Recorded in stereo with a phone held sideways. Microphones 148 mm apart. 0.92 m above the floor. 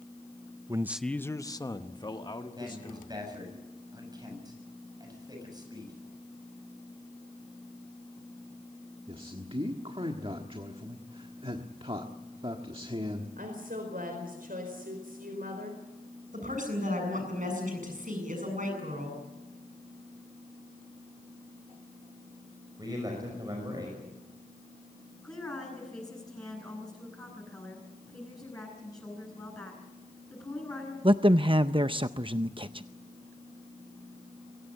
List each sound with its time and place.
0.7 s a man speaking: 25° right (ahead or behind), 0.6 m; by 3.6 s 35° left (ahead or behind), 3.5 m
2.6 s a man speaking: 30° right (ahead or behind), 7 m
9.1 s a man speaking: 35° right (ahead or behind), 1.5 m
13.4 s a woman speaking: 80° right, 4.5 m
16.3 s a woman speaking: 60° right (ahead or behind), 7.5 m
22.8 s a man speaking: 25° right (ahead or behind), 6 m
25.2 s a woman speaking: 25° left (ahead or behind), 8 m
31.0 s a man speaking: 35° right (ahead or behind), 0.5 m